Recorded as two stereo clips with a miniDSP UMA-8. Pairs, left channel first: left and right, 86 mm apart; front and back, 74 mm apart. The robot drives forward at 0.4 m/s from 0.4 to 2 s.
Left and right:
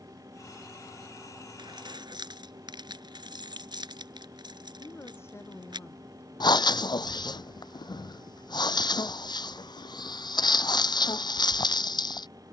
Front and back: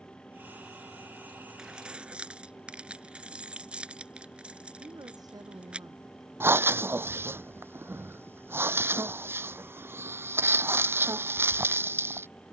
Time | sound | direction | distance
1.6 | keys jangling | 100° right | ?
4.8 | a woman speaking | 150° left | ?
6.4 | breathing | 125° left | ?